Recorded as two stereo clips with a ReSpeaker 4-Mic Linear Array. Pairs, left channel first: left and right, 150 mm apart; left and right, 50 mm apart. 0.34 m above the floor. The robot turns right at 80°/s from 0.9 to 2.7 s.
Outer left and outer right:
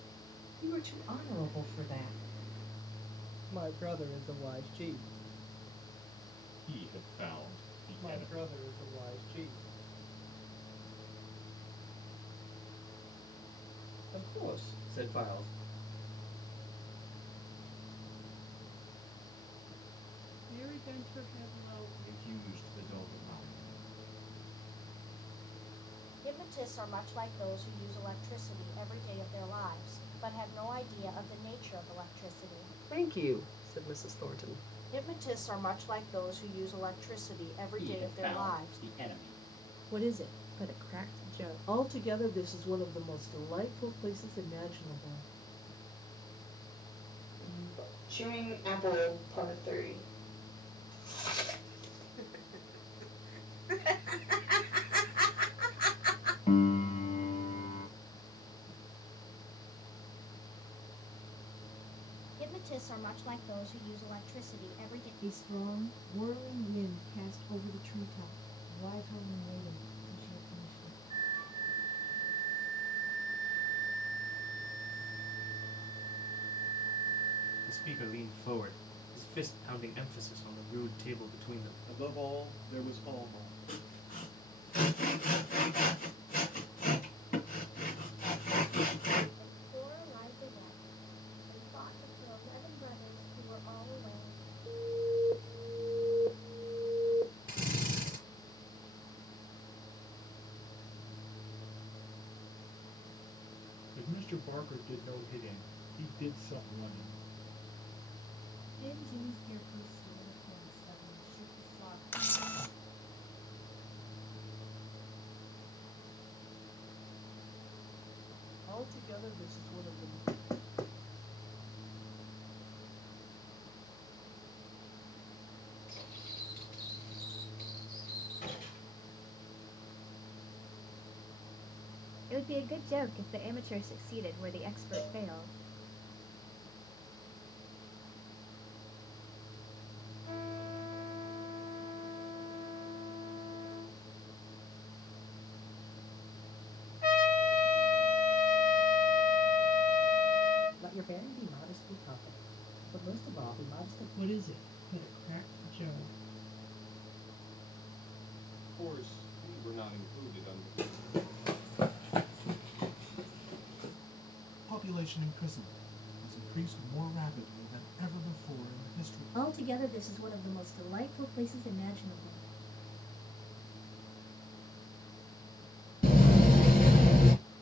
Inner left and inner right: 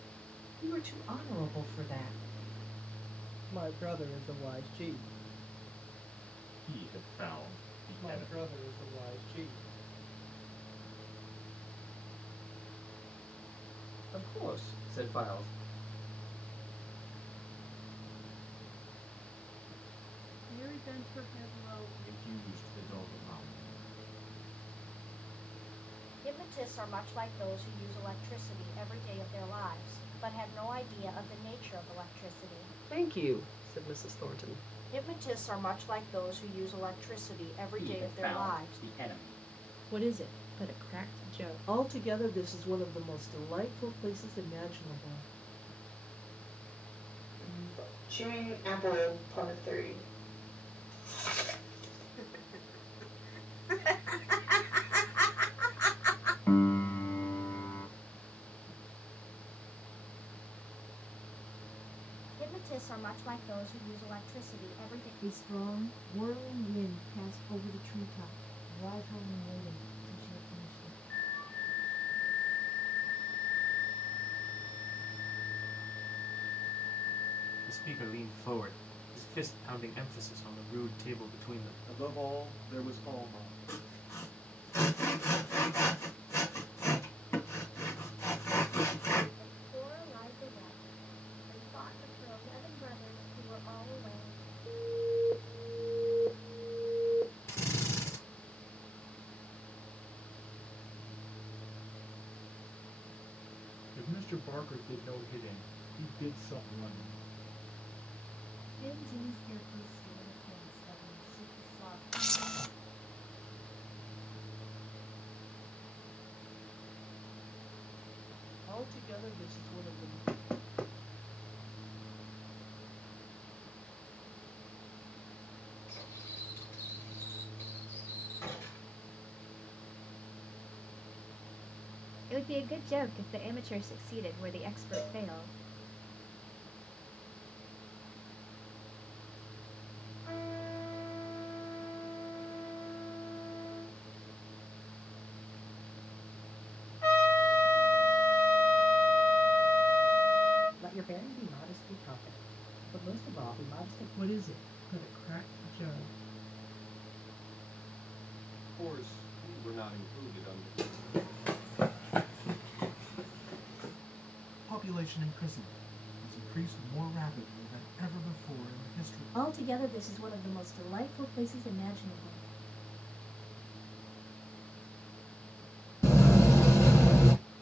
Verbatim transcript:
You are too honorable for that. My brother is a wise chief. He had found the My enemy. brother is a wise chief. Of course, said Files. Very dense farewell. Refused the Dogoman. Hypnotists are much like those who use electricity every day of their lives, but have no idea of the nature of electricity. Thank you, said Missus Thornton. Hypnotists are much like those who use electricity every day of their lives. The enemy. What is it but a cracked joke? Altogether, this is one of the most delightful places imaginable. Chewing apple, part three. Hypnotists are much like those who use electricity every day. A strong, whirling wind passed over the treetop. Wise woman waited till she had finished it. The speaker leaned forward, his fist pounding emphasis on the rude table between them. Above all, there was Alma. Explorer lies the west, and fought with her eleven brothers who were all away. If Mister Barker did no hitting, he did some running. Then Jimmy's scarecrow slid a coin suddenly shook the soft. Altogether, this is one of the... It would be a good joke if the amateur succeeded where the expert failed. Let your bearing be modest, be confident. But most of all, be modest of... What is it but a cracked joke? Of course, we were not included under the... Population in prison has increased more rapidly than ever before in the history. Altogether, this is one of the most delightful places imaginable.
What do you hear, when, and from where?
0.6 s a woman speaking: 40° right, 1.6 m; by 2.2 s 60° left, 1.6 m
3.5 s a woman speaking: centre (ahead or behind), 0.9 m
6.7 s a man speaking: 55° left (ahead or behind), 3.5 m
8.0 s a woman speaking: 10° right (ahead or behind), 1.5 m
14.1 s a man speaking: 65° left (ahead or behind), 3 m
20.5 s a woman speaking: 70° left (ahead or behind), 3 m
22.0 s a man speaking: 70° left (ahead or behind), 4.5 m
26.2 s a woman speaking: 25° left (ahead or behind), 1.8 m
32.9 s a woman speaking: 20° left (ahead or behind), 0.9 m
34.9 s a woman speaking: 25° left (ahead or behind), 1.2 m
37.8 s a man speaking: 65° left (ahead or behind), 4 m
39.9 s a woman speaking: 20° right (ahead or behind), 0.8 m
41.7 s a woman speaking: 30° left (ahead or behind), 1.0 m
47.4 s chewing: 30° left (ahead or behind), 1.4 m
52.2 s laughter: 75° left (ahead or behind), 4.5 m
56.5 s a piano: 50° left (ahead or behind), 0.6 m
62.4 s a woman speaking: 45° left (ahead or behind), 1.5 m
65.2 s a woman speaking: 45° left (ahead or behind), 3 m
68.7 s a woman speaking: 65° left (ahead or behind), 3 m
71.1 s a flute: 55° left (ahead or behind), 2.0 m
77.7 s a man speaking: 65° left (ahead or behind), 3.5 m
81.9 s a man speaking: 60° left (ahead or behind), 4 m
83.7 s sawing: 65° left (ahead or behind), 3 m
89.4 s a woman speaking: 30° left (ahead or behind), 2.0 m
94.7 s an alarm: 15° right (ahead or behind), 0.9 m
97.5 s a drill: 70° left (ahead or behind), 4 m
104.0 s a man speaking: 75° left (ahead or behind), 3.5 m
108.8 s a woman speaking: 45° left (ahead or behind), 2 m
112.1 s a camera shutter: 15° left (ahead or behind), 0.5 m
118.7 s a woman speaking: 15° left (ahead or behind), 1.3 m
120.3 s knocking: 20° left (ahead or behind), 0.8 m
125.9 s cutlery clinking: 60° left (ahead or behind), 3.5 m
128.4 s a gunshot: 65° left (ahead or behind), 2.5 m
132.3 s a woman speaking: 15° right (ahead or behind), 0.8 m
134.9 s a cowbell: 40° left (ahead or behind), 2 m
140.2 s a trumpet: 60° left (ahead or behind), 3 m
147.0 s a trumpet: 65° left (ahead or behind), 2.5 m
150.8 s a man speaking: 40° left (ahead or behind), 1.2 m
154.2 s a woman speaking: 55° left (ahead or behind), 4.5 m
158.8 s a man speaking: 55° left (ahead or behind), 2.5 m
160.8 s running footsteps: 15° left (ahead or behind), 0.8 m; by 163.9 s 45° left (ahead or behind), 2.5 m
164.7 s a man speaking: 40° left (ahead or behind), 2.5 m
169.3 s a woman speaking: 65° left (ahead or behind), 2 m
176.0 s a door slam: 70° left (ahead or behind), 2.5 m